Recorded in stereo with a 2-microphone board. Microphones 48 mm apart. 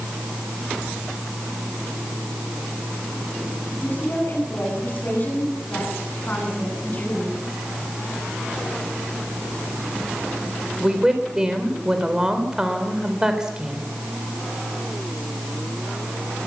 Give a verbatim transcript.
Video employed persuasion plus promises and truths. We whipped them with a long thong of buckskin.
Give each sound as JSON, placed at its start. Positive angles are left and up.
{"t": 3.8, "sound": "a woman speaking", "side_deg": 40, "distance_m": 9.5}
{"t": 10.8, "sound": "a woman speaking", "side_deg": -15, "distance_m": 4.0}